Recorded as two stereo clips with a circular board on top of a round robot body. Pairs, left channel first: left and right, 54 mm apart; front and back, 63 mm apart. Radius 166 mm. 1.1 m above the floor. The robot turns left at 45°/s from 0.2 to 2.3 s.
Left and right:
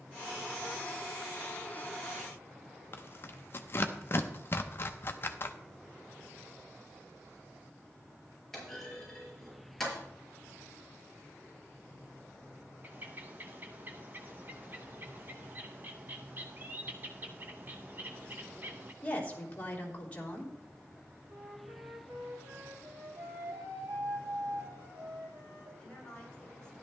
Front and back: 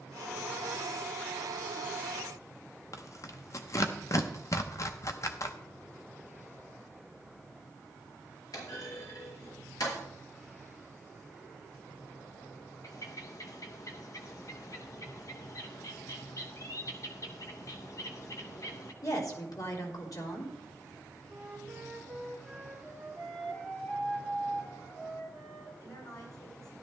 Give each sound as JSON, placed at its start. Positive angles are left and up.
{"t": 2.9, "sound": "tearing paper", "azimuth_deg": 40, "distance_m": 0.7}
{"t": 8.5, "sound": "a clunk", "azimuth_deg": 5, "distance_m": 6.0}
{"t": 12.8, "sound": "a bird", "azimuth_deg": -35, "distance_m": 0.5}
{"t": 19.0, "sound": "a woman speaking", "azimuth_deg": 25, "distance_m": 3.5}
{"t": 21.3, "sound": "a flute", "azimuth_deg": -75, "distance_m": 1.8}
{"t": 25.8, "sound": "a woman speaking", "azimuth_deg": 15, "distance_m": 7.5}